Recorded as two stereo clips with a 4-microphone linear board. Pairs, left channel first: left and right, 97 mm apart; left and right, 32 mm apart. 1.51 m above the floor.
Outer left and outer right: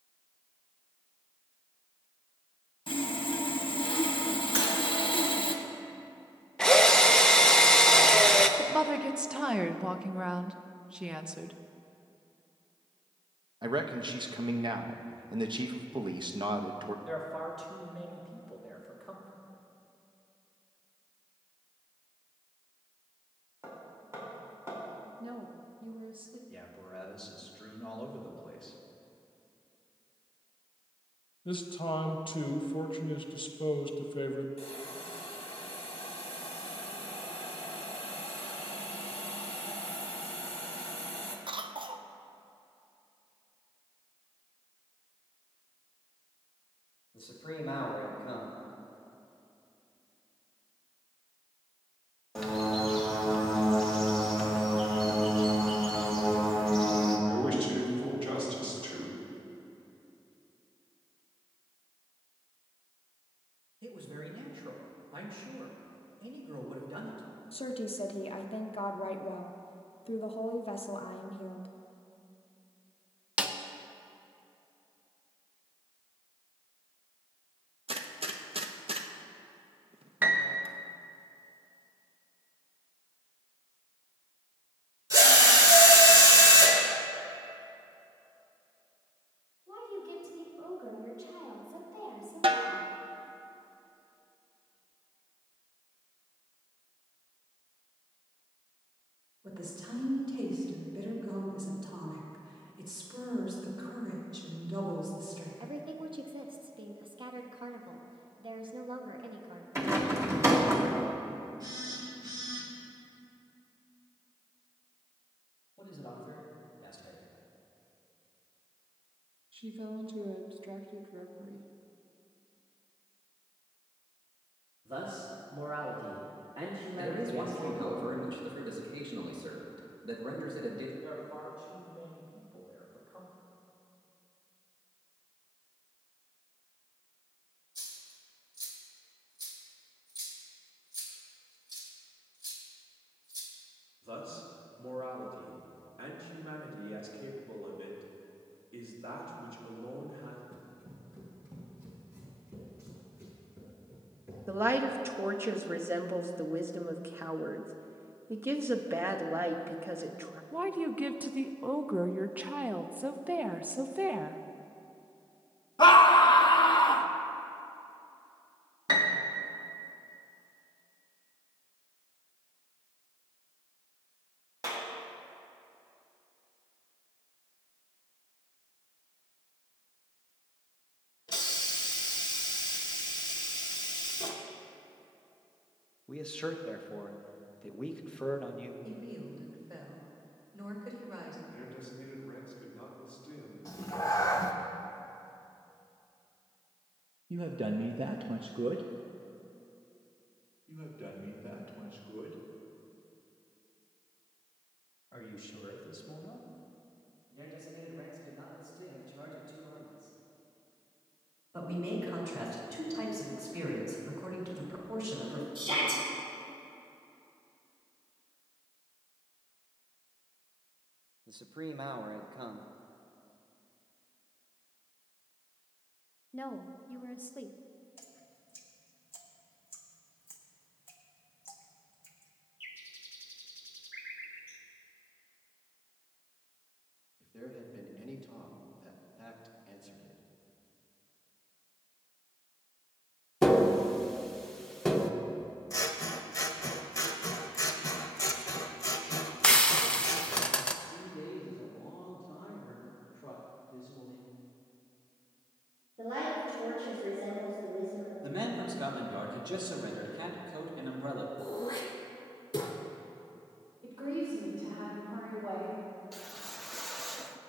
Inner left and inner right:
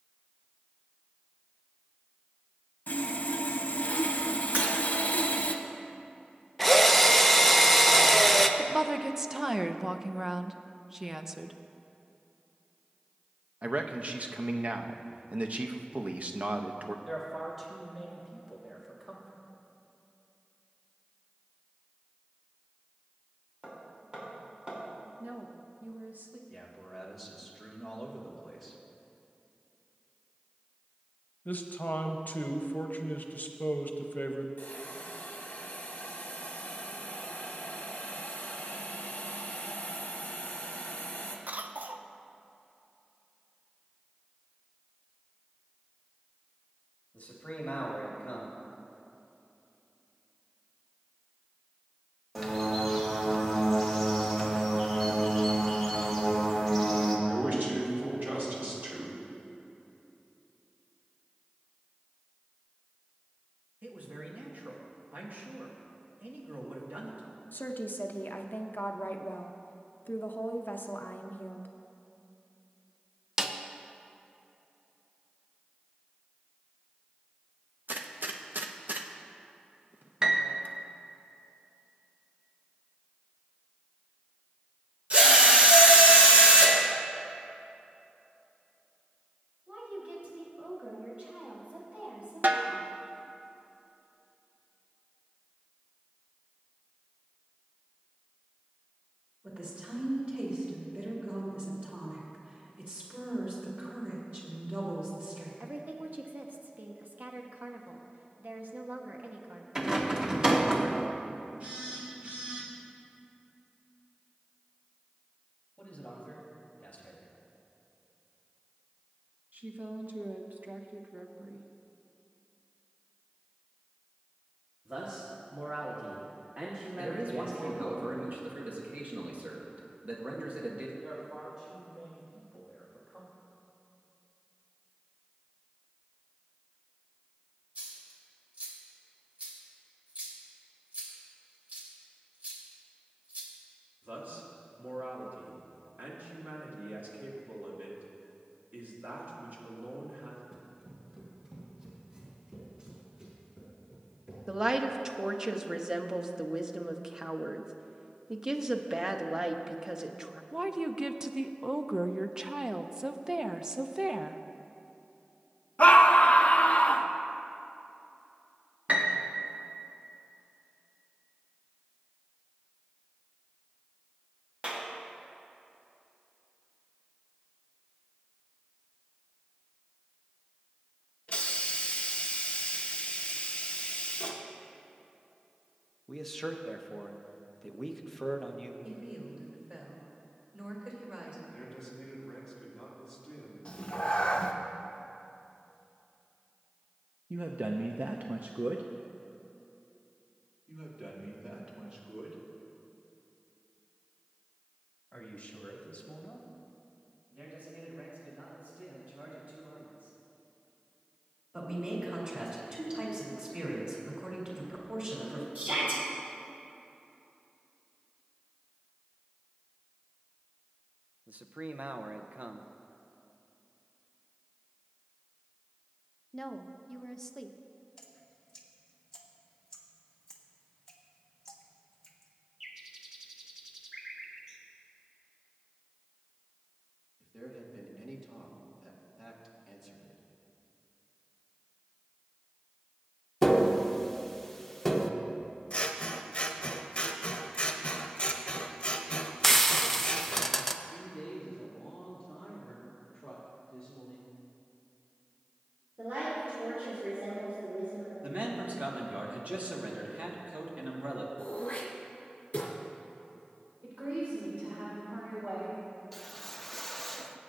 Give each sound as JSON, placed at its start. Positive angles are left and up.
{"t": 2.9, "sound": "sawing", "side_deg": 65, "distance_m": 0.8}
{"t": 4.5, "sound": "breaking glass", "side_deg": -65, "distance_m": 1.8}
{"t": 6.6, "sound": "a drill", "side_deg": 5, "distance_m": 0.6}
{"t": 8.6, "sound": "a woman speaking", "side_deg": -10, "distance_m": 0.5}
{"t": 13.6, "sound": "a man speaking", "side_deg": -55, "distance_m": 0.7}
{"t": 17.1, "sound": "a man speaking", "side_deg": 0, "distance_m": 1.6}
{"t": 23.6, "sound": "hammering", "side_deg": -30, "distance_m": 3.0}
{"t": 25.2, "sound": "a woman speaking", "side_deg": -65, "distance_m": 1.2}
{"t": 26.5, "sound": "a man speaking", "side_deg": 5, "distance_m": 2.0}
{"t": 31.4, "sound": "a man speaking", "side_deg": 60, "distance_m": 0.8}
{"t": 34.6, "sound": "a hiss", "side_deg": 75, "distance_m": 1.2}
{"t": 41.5, "sound": "a cough", "side_deg": -60, "distance_m": 0.6}
{"t": 47.1, "sound": "a man speaking", "side_deg": 65, "distance_m": 1.5}
{"t": 52.4, "sound": "a bird", "side_deg": 5, "distance_m": 1.9}
{"t": 57.3, "sound": "a man speaking", "side_deg": -80, "distance_m": 3.5}
{"t": 63.8, "sound": "a man speaking", "side_deg": -60, "distance_m": 1.8}
{"t": 67.5, "sound": "a woman speaking", "side_deg": 85, "distance_m": 0.6}
{"t": 73.4, "sound": "a snare drum", "side_deg": -15, "distance_m": 0.6}
{"t": 77.9, "sound": "a gunshot", "side_deg": -80, "distance_m": 0.7}
{"t": 80.2, "sound": "a piano", "side_deg": -20, "distance_m": 0.8}
{"t": 85.1, "sound": "a drill", "side_deg": -40, "distance_m": 2.0}
{"t": 89.7, "sound": "a woman speaking", "side_deg": -40, "distance_m": 3.5}
{"t": 92.4, "sound": "a snare drum", "side_deg": -70, "distance_m": 0.6}
{"t": 99.4, "sound": "a woman speaking", "side_deg": -50, "distance_m": 3.0}
{"t": 105.6, "sound": "a woman speaking", "side_deg": -60, "distance_m": 0.8}
{"t": 109.8, "sound": "a rattle", "side_deg": -30, "distance_m": 1.3}
{"t": 111.6, "sound": "a phone buzzing", "side_deg": -45, "distance_m": 3.0}
{"t": 115.8, "sound": "a man speaking", "side_deg": 50, "distance_m": 3.5}
{"t": 119.5, "sound": "a woman speaking", "side_deg": -65, "distance_m": 1.0}
{"t": 124.8, "sound": "a man speaking", "side_deg": -55, "distance_m": 1.4}
{"t": 127.0, "sound": "a man speaking", "side_deg": -55, "distance_m": 1.4}
{"t": 131.0, "sound": "a man speaking", "side_deg": -15, "distance_m": 2.0}
{"t": 137.8, "sound": "a dropped coin", "side_deg": -45, "distance_m": 2.5}
{"t": 144.0, "sound": "a man speaking", "side_deg": -75, "distance_m": 2.5}
{"t": 150.5, "sound": "running footsteps", "side_deg": -30, "distance_m": 2.5}
{"t": 154.5, "sound": "a woman speaking", "side_deg": -25, "distance_m": 0.7}
{"t": 160.5, "sound": "a woman speaking", "side_deg": -15, "distance_m": 0.5}
{"t": 165.8, "sound": "a scream", "side_deg": 50, "distance_m": 0.8}
{"t": 168.9, "sound": "a piano", "side_deg": -45, "distance_m": 1.1}
{"t": 174.6, "sound": "a clap", "side_deg": -40, "distance_m": 1.6}
{"t": 181.3, "sound": "a hiss", "side_deg": 45, "distance_m": 0.9}
{"t": 186.1, "sound": "a man speaking", "side_deg": 10, "distance_m": 0.9}
{"t": 188.8, "sound": "a woman speaking", "side_deg": -40, "distance_m": 3.0}
{"t": 191.5, "sound": "a man speaking", "side_deg": 15, "distance_m": 3.0}
{"t": 193.7, "sound": "a cat meowing", "side_deg": 35, "distance_m": 0.8}
{"t": 197.3, "sound": "a man speaking", "side_deg": -70, "distance_m": 0.5}
{"t": 200.7, "sound": "a man speaking", "side_deg": -25, "distance_m": 2.5}
{"t": 205.1, "sound": "a man speaking", "side_deg": 55, "distance_m": 2.0}
{"t": 207.3, "sound": "a man speaking", "side_deg": -50, "distance_m": 4.5}
{"t": 211.5, "sound": "a man speaking", "side_deg": -35, "distance_m": 3.0}
{"t": 215.6, "sound": "a shout", "side_deg": -65, "distance_m": 4.5}
{"t": 221.3, "sound": "a man speaking", "side_deg": -50, "distance_m": 0.6}
{"t": 226.3, "sound": "a woman speaking", "side_deg": 20, "distance_m": 0.6}
{"t": 228.0, "sound": "dripping", "side_deg": 25, "distance_m": 1.2}
{"t": 232.6, "sound": "a bird", "side_deg": -20, "distance_m": 1.2}
{"t": 237.2, "sound": "a man speaking", "side_deg": -5, "distance_m": 1.8}
{"t": 243.4, "sound": "tapping", "side_deg": 5, "distance_m": 0.8}
{"t": 245.7, "sound": "scissors", "side_deg": 35, "distance_m": 0.8}
{"t": 249.4, "sound": "frying", "side_deg": 10, "distance_m": 0.5}
{"t": 250.8, "sound": "a woman speaking", "side_deg": 25, "distance_m": 3.0}
{"t": 256.0, "sound": "a woman speaking", "side_deg": -75, "distance_m": 2.0}
{"t": 258.2, "sound": "a man speaking", "side_deg": -50, "distance_m": 1.7}
{"t": 261.4, "sound": "throat clearing", "side_deg": 50, "distance_m": 3.5}
{"t": 263.8, "sound": "a woman speaking", "side_deg": -85, "distance_m": 3.0}
{"t": 266.1, "sound": "a whoosh", "side_deg": 0, "distance_m": 0.6}